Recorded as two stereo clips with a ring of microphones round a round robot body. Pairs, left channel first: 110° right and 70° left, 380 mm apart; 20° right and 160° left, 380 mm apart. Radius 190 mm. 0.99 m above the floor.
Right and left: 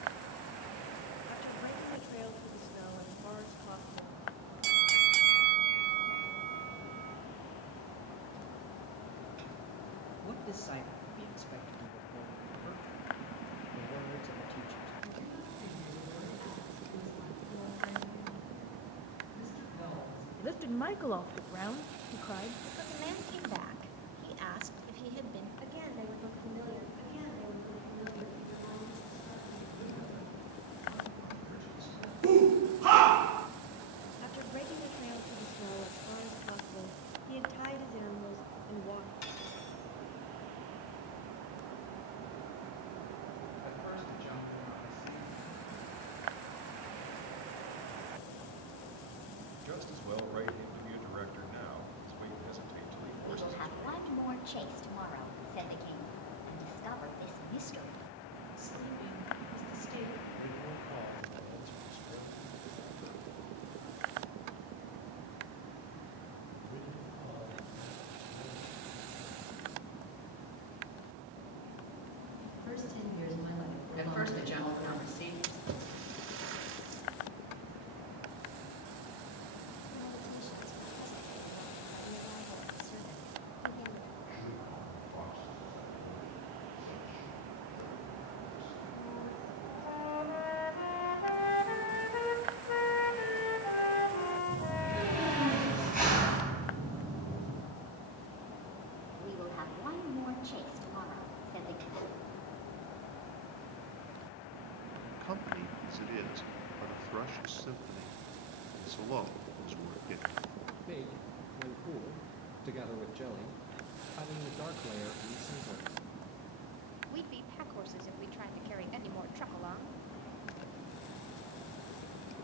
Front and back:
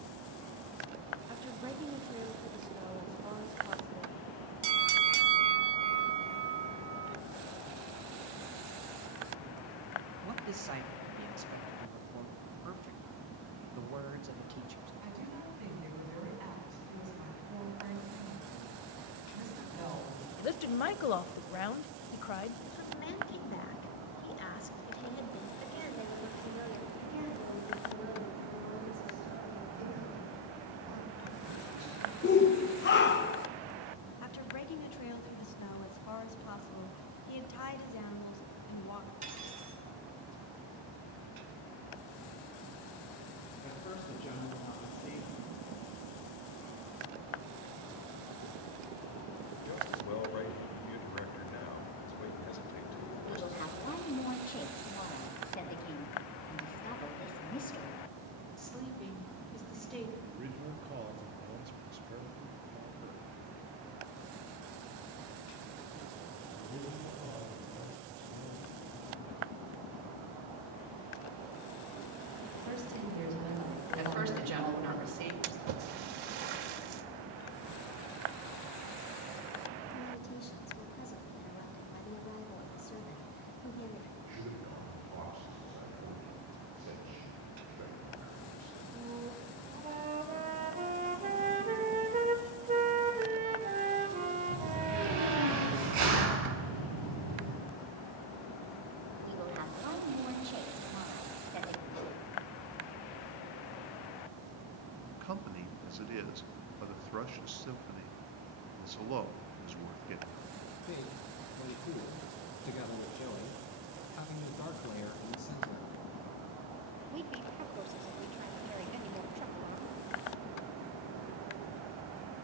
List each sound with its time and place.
1.3 s a woman speaking: 125° right, 1.4 m
4.6 s a bell: 110° left, 1.2 m
10.2 s a man speaking: 175° left, 1.2 m
15.0 s a woman speaking: 165° right, 8 m
20.4 s a woman speaking: 30° right, 0.6 m
22.7 s a woman speaking: 40° left, 1.1 m
25.6 s a woman speaking: 150° left, 2 m
26.9 s a woman speaking: 145° right, 8.5 m
29.7 s a man speaking: 160° right, 9.5 m
32.2 s a shout: 35° left, 0.5 m
34.2 s a woman speaking: 45° right, 1.0 m
39.2 s cutlery clinking: 130° right, 2.5 m
43.6 s a woman speaking: 95° right, 2.5 m
49.6 s a man speaking: 10° left, 1.8 m
53.2 s a woman speaking: 90° right, 1.5 m
58.6 s a woman speaking: 110° right, 2.5 m
60.2 s a man speaking: 135° right, 1.4 m
66.5 s a man speaking: 110° right, 6.5 m
72.5 s a woman speaking: 170° right, 5.5 m
74.0 s a woman speaking: 175° right, 3.5 m
75.4 s a splash: 130° left, 0.9 m
79.9 s a woman speaking: 85° right, 1.3 m
84.2 s a man speaking: 150° right, 3 m
88.9 s a flute: 135° right, 1.6 m
94.5 s a door slam: 160° left, 9.5 m
99.2 s a woman speaking: 165° left, 2.5 m
101.9 s a whoosh: 75° right, 2 m
105.1 s a man speaking: 110° left, 0.7 m
110.9 s a man speaking: 20° right, 0.9 m
117.1 s a woman speaking: 85° left, 0.8 m